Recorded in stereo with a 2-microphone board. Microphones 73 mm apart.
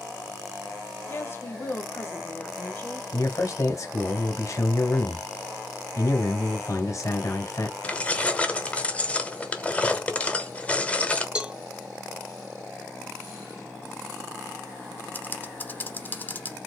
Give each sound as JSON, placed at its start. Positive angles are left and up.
{"t": 1.1, "sound": "a woman speaking", "side_deg": 35, "distance_m": 1.8}
{"t": 3.1, "sound": "a man speaking", "side_deg": 45, "distance_m": 1.7}
{"t": 7.8, "sound": "keys jangling", "side_deg": 15, "distance_m": 1.1}
{"t": 11.3, "sound": "a cowbell", "side_deg": -15, "distance_m": 0.6}
{"t": 15.1, "sound": "typing on a keyboard", "side_deg": 25, "distance_m": 0.8}